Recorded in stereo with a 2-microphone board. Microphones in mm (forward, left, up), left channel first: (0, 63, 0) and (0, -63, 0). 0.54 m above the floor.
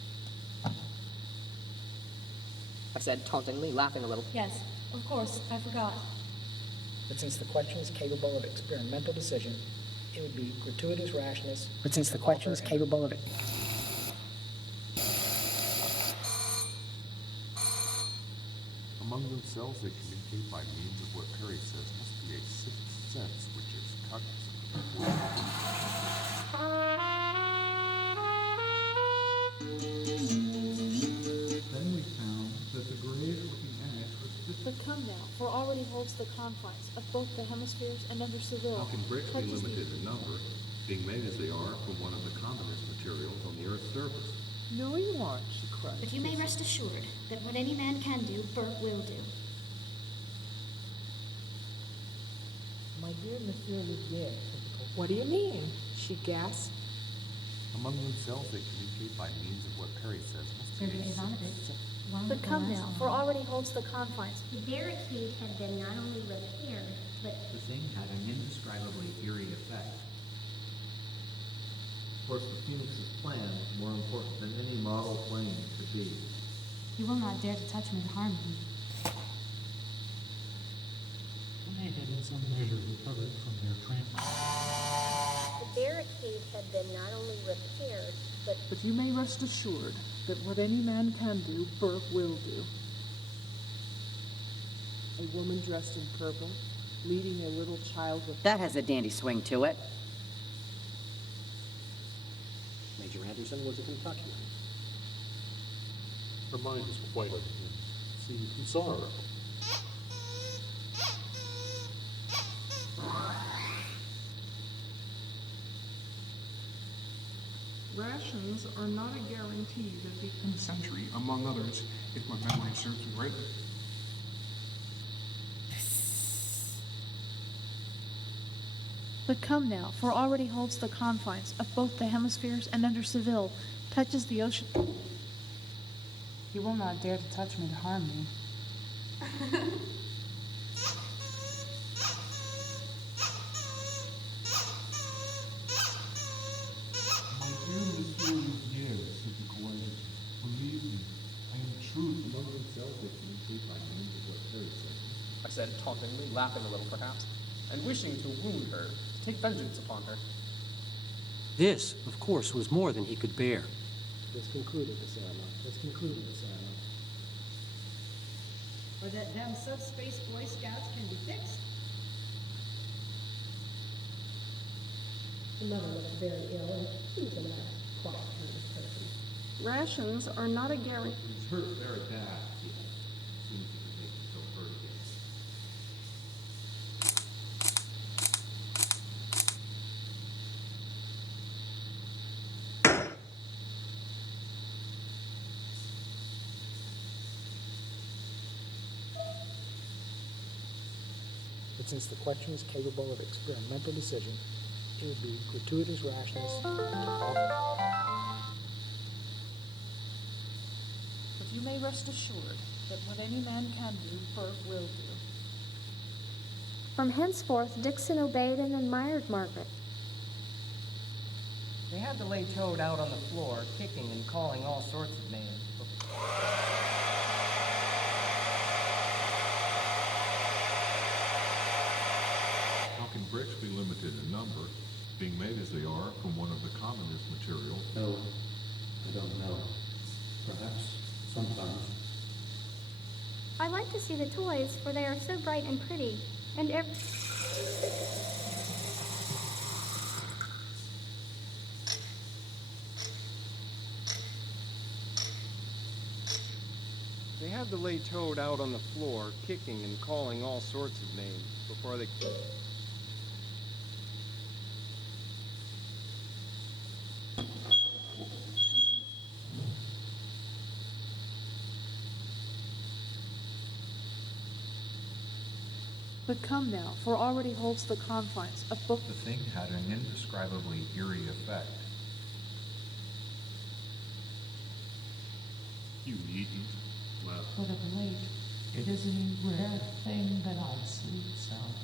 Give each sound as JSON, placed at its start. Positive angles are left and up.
{"t": 0.3, "sound": "tape being pulled", "side_deg": 30, "distance_m": 1.8}
{"t": 3.0, "sound": "a man speaking", "side_deg": -40, "distance_m": 1.0}
{"t": 4.3, "sound": "a woman speaking", "side_deg": -65, "distance_m": 3.0}
{"t": 7.1, "sound": "a man speaking", "side_deg": -65, "distance_m": 2.0}
{"t": 11.8, "sound": "a man speaking", "side_deg": 0, "distance_m": 0.8}
{"t": 13.3, "sound": "a running tap", "side_deg": -45, "distance_m": 3.5}
{"t": 16.2, "sound": "a doorbell", "side_deg": 5, "distance_m": 2.0}
{"t": 19.0, "sound": "a man speaking", "side_deg": -10, "distance_m": 1.6}
{"t": 24.7, "sound": "a toilet flushing", "side_deg": -20, "distance_m": 5.5}
{"t": 26.5, "sound": "a trumpet", "side_deg": -40, "distance_m": 1.3}
{"t": 29.6, "sound": "a guitar", "side_deg": -85, "distance_m": 2.5}
{"t": 31.7, "sound": "a man speaking", "side_deg": -25, "distance_m": 4.0}
{"t": 34.6, "sound": "a woman speaking", "side_deg": 40, "distance_m": 1.1}
{"t": 38.8, "sound": "a man speaking", "side_deg": -75, "distance_m": 5.5}
{"t": 44.7, "sound": "a woman speaking", "side_deg": -35, "distance_m": 0.9}
{"t": 46.0, "sound": "a woman speaking", "side_deg": 65, "distance_m": 1.9}
{"t": 53.0, "sound": "a man speaking", "side_deg": -30, "distance_m": 2.5}
{"t": 55.0, "sound": "a woman speaking", "side_deg": -45, "distance_m": 1.5}
{"t": 57.7, "sound": "a man speaking", "side_deg": -15, "distance_m": 1.5}
{"t": 60.7, "sound": "a woman speaking", "side_deg": -5, "distance_m": 5.5}
{"t": 62.3, "sound": "a woman speaking", "side_deg": -15, "distance_m": 1.9}
{"t": 64.5, "sound": "a woman speaking", "side_deg": 5, "distance_m": 7.0}
{"t": 67.5, "sound": "a man speaking", "side_deg": -45, "distance_m": 6.5}
{"t": 72.3, "sound": "a man speaking", "side_deg": -30, "distance_m": 5.0}
{"t": 77.0, "sound": "a woman speaking", "side_deg": 5, "distance_m": 4.0}
{"t": 78.9, "sound": "tearing paper", "side_deg": -20, "distance_m": 3.0}
{"t": 81.6, "sound": "a man speaking", "side_deg": -70, "distance_m": 5.0}
{"t": 84.1, "sound": "a camera shutter", "side_deg": 5, "distance_m": 6.0}
{"t": 85.6, "sound": "a woman speaking", "side_deg": -40, "distance_m": 1.8}
{"t": 88.7, "sound": "a woman speaking", "side_deg": 30, "distance_m": 0.8}
{"t": 95.2, "sound": "a woman speaking", "side_deg": -40, "distance_m": 0.9}
{"t": 98.4, "sound": "a woman speaking", "side_deg": -5, "distance_m": 0.7}
{"t": 103.0, "sound": "a man speaking", "side_deg": -50, "distance_m": 1.5}
{"t": 106.5, "sound": "a man speaking", "side_deg": 40, "distance_m": 1.8}
{"t": 109.6, "sound": "a squeak", "side_deg": -60, "distance_m": 1.8}
{"t": 113.0, "sound": "a zipper", "side_deg": -30, "distance_m": 5.0}
{"t": 117.9, "sound": "a woman speaking", "side_deg": -75, "distance_m": 5.0}
{"t": 120.4, "sound": "a man speaking", "side_deg": 15, "distance_m": 4.0}
{"t": 122.4, "sound": "a microwave", "side_deg": -55, "distance_m": 3.5}
{"t": 125.7, "sound": "a hiss", "side_deg": 65, "distance_m": 2.5}
{"t": 129.3, "sound": "a woman speaking", "side_deg": -5, "distance_m": 0.7}
{"t": 134.7, "sound": "knocking", "side_deg": -55, "distance_m": 2.5}
{"t": 136.5, "sound": "a woman speaking", "side_deg": 0, "distance_m": 1.1}
{"t": 139.2, "sound": "a giggle", "side_deg": -5, "distance_m": 4.0}
{"t": 140.8, "sound": "a squeak", "side_deg": -50, "distance_m": 4.5}
{"t": 147.3, "sound": "a man speaking", "side_deg": -55, "distance_m": 4.5}
{"t": 152.2, "sound": "a man speaking", "side_deg": -65, "distance_m": 5.5}
{"t": 155.4, "sound": "a man speaking", "side_deg": 35, "distance_m": 2.5}
{"t": 161.6, "sound": "a man speaking", "side_deg": -5, "distance_m": 0.7}
{"t": 164.3, "sound": "a man speaking", "side_deg": -30, "distance_m": 1.6}
{"t": 165.6, "sound": "a man speaking", "side_deg": -40, "distance_m": 4.5}
{"t": 169.0, "sound": "a woman speaking", "side_deg": -60, "distance_m": 6.0}
{"t": 175.6, "sound": "a woman speaking", "side_deg": -65, "distance_m": 8.5}
{"t": 179.6, "sound": "a woman speaking", "side_deg": -40, "distance_m": 1.3}
{"t": 181.2, "sound": "a man speaking", "side_deg": -50, "distance_m": 5.0}
{"t": 187.0, "sound": "a camera shutter", "side_deg": 20, "distance_m": 0.5}
{"t": 192.8, "sound": "a gunshot", "side_deg": 20, "distance_m": 0.6}
{"t": 199.2, "sound": "dishes clattering", "side_deg": 60, "distance_m": 4.5}
{"t": 201.8, "sound": "a man speaking", "side_deg": -45, "distance_m": 1.1}
{"t": 206.3, "sound": "a ringtone", "side_deg": -15, "distance_m": 1.8}
{"t": 211.4, "sound": "a woman speaking", "side_deg": 35, "distance_m": 1.0}
{"t": 217.0, "sound": "a woman speaking", "side_deg": 25, "distance_m": 0.8}
{"t": 221.9, "sound": "a man speaking", "side_deg": -15, "distance_m": 3.0}
{"t": 226.0, "sound": "a hair dryer", "side_deg": 5, "distance_m": 4.0}
{"t": 233.0, "sound": "a man speaking", "side_deg": -60, "distance_m": 3.5}
{"t": 237.9, "sound": "a man speaking", "side_deg": -45, "distance_m": 9.5}
{"t": 243.6, "sound": "a woman speaking", "side_deg": 15, "distance_m": 1.2}
{"t": 246.9, "sound": "a running tap", "side_deg": -50, "distance_m": 5.0}
{"t": 251.9, "sound": "ticking", "side_deg": -30, "distance_m": 4.5}
{"t": 257.4, "sound": "a man speaking", "side_deg": 5, "distance_m": 0.6}
{"t": 262.2, "sound": "a cowbell", "side_deg": 70, "distance_m": 2.5}
{"t": 267.4, "sound": "a fire alarm", "side_deg": -45, "distance_m": 2.0}
{"t": 269.4, "sound": "a whoosh", "side_deg": 5, "distance_m": 8.5}
{"t": 276.3, "sound": "a woman speaking", "side_deg": 20, "distance_m": 0.9}
{"t": 279.1, "sound": "a man speaking", "side_deg": -15, "distance_m": 3.5}
{"t": 286.1, "sound": "a man speaking", "side_deg": -70, "distance_m": 6.0}
{"t": 287.6, "sound": "a woman speaking", "side_deg": -5, "distance_m": 4.5}